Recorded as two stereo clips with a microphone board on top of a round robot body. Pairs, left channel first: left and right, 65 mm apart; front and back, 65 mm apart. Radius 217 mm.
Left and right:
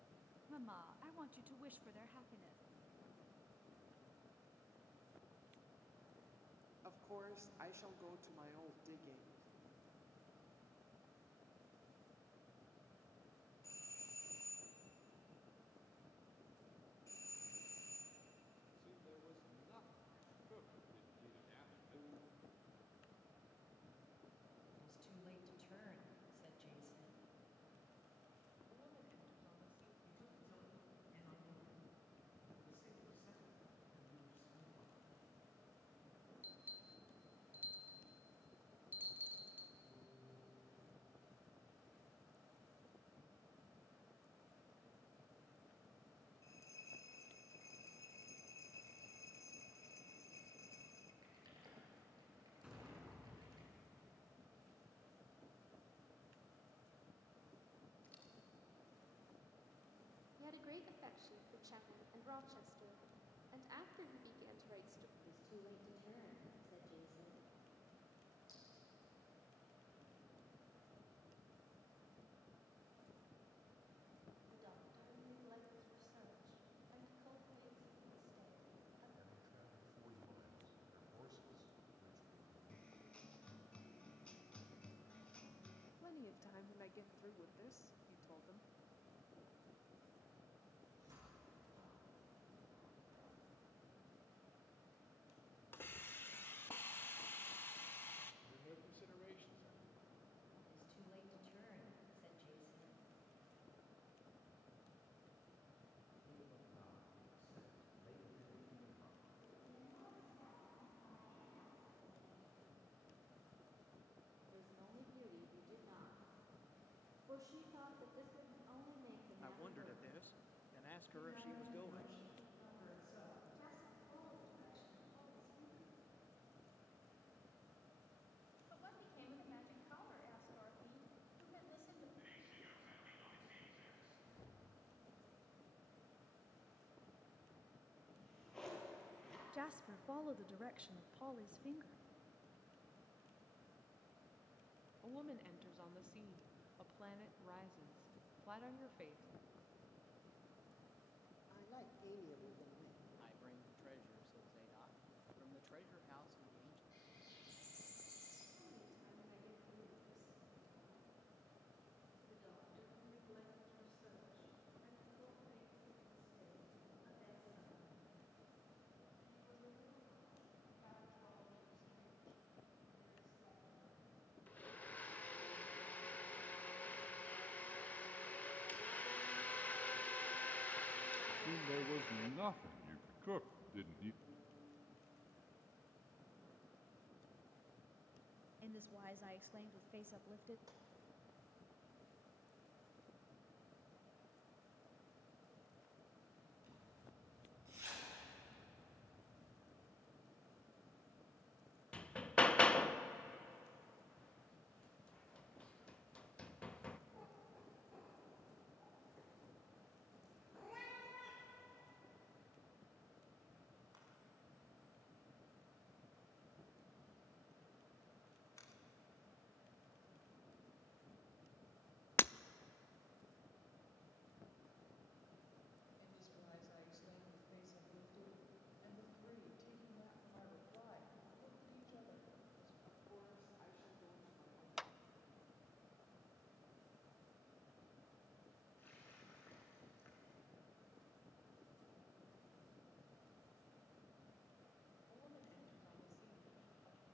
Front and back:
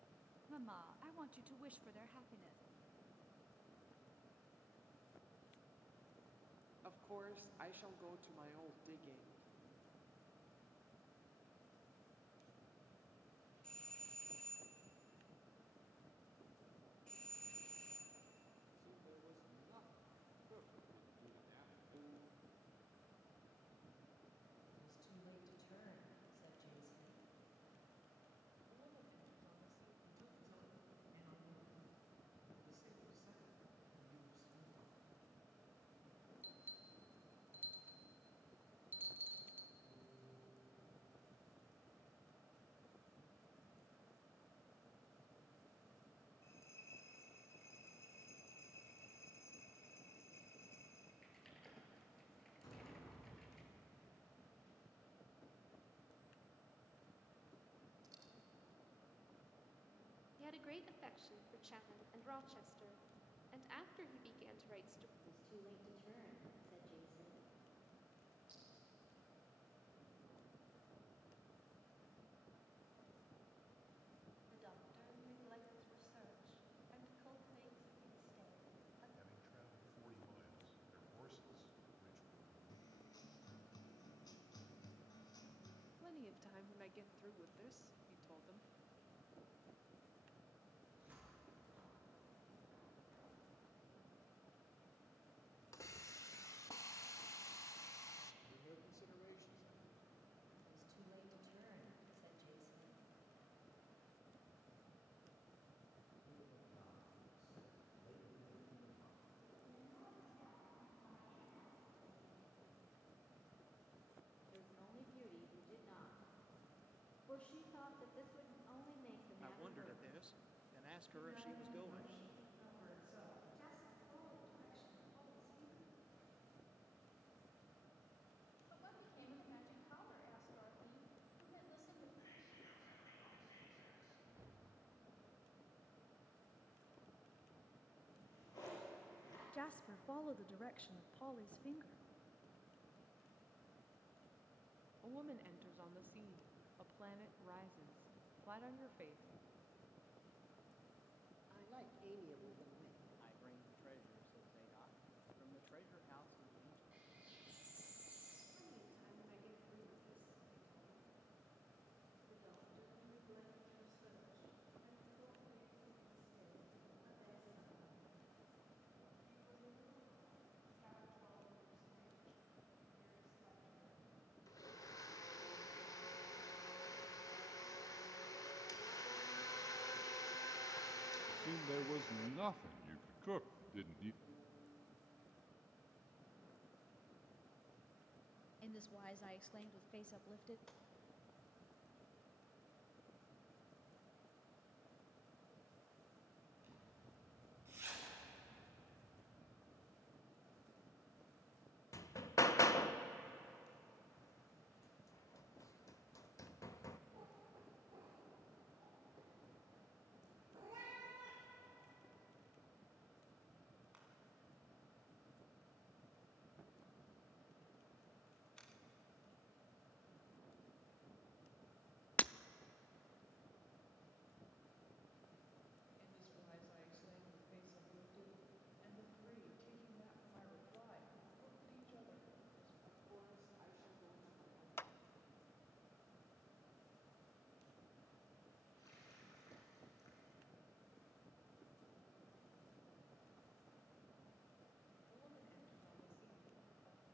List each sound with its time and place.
0.5 s a woman speaking: 130° right, 0.8 m
6.8 s a woman speaking: 125° right, 1.3 m
13.6 s a doorbell: 75° left, 2.5 m
18.7 s a man speaking: 165° left, 2.0 m
21.9 s a piano: 155° right, 0.7 m
24.7 s a woman speaking: 10° left, 3.5 m
28.7 s a woman speaking: 160° right, 3 m
30.1 s a man speaking: 150° left, 4.5 m
36.4 s a bell: 135° right, 1.3 m
39.8 s a piano: 20° right, 9 m
46.4 s a bell: 50° left, 1.0 m
51.2 s typing on a keyboard: 85° right, 4.5 m
52.6 s an explosion: 15° right, 5.5 m
58.0 s a dropped coin: 160° left, 1.5 m
60.4 s a woman speaking: 100° right, 1.8 m
65.2 s a woman speaking: 75° left, 2.5 m
68.5 s a clink: 110° left, 9.5 m
74.5 s a woman speaking: 105° right, 3.5 m
79.2 s a man speaking: 95° right, 3 m
82.7 s a guitar: 15° left, 0.8 m
86.0 s a woman speaking: 90° left, 1.1 m
90.8 s a cupboard door: 115° right, 7 m
95.7 s a hiss: 35° left, 1.0 m
98.4 s a man speaking: 25° left, 2 m
100.6 s a woman speaking: 160° left, 3.5 m
106.2 s a man speaking: 35° left, 3.5 m
109.4 s a woman speaking: 65° left, 8 m
114.5 s a woman speaking: 70° right, 1.8 m
119.4 s a man speaking: 120° left, 0.8 m
121.1 s a woman speaking: 110° left, 7 m
123.5 s a woman speaking: 80° left, 6.5 m
128.7 s a woman speaking: 35° left, 3.5 m
132.2 s whispering: 20° right, 6 m
134.2 s a whoosh: 130° left, 0.6 m
138.1 s a drawer: 10° left, 8.5 m
139.5 s a woman speaking: 40° right, 1.0 m
145.0 s a woman speaking: 150° right, 1.3 m
151.5 s a man speaking: 115° left, 1.8 m
153.2 s a man speaking: straight ahead, 1.2 m
156.9 s a bird: 110° left, 5.5 m
158.5 s a woman speaking: 115° right, 6 m
162.3 s a woman speaking: 160° left, 8.5 m
169.2 s a woman speaking: 100° left, 4.5 m
174.5 s a blender: 25° left, 1.3 m
181.3 s a man speaking: 110° right, 0.8 m
184.2 s a piano: 15° left, 4 m
188.6 s a woman speaking: 60° right, 0.9 m
190.7 s a gunshot: 80° right, 2.5 m
196.6 s a zipper: 130° right, 6 m
201.9 s hammering: 20° left, 0.9 m
207.1 s a cat meowing: 175° right, 5.5 m
213.9 s crushing: 110° right, 5 m
218.6 s a camera shutter: 75° left, 2 m
222.2 s breaking glass: 50° left, 0.5 m
226.0 s a woman speaking: 70° left, 3.5 m
232.8 s a woman speaking: 145° left, 2.5 m
234.8 s a clap: 10° right, 0.6 m
238.8 s a running tap: 35° left, 5 m
245.1 s a woman speaking: 50° left, 4 m